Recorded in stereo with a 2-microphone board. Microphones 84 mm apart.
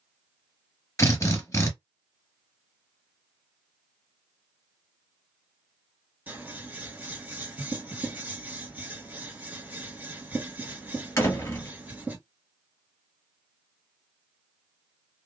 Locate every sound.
1.0 s a drill: 35° left (ahead or behind), 1.1 m
6.3 s scissors: 20° right (ahead or behind), 2 m
11.2 s a door slam: 35° left (ahead or behind), 1.0 m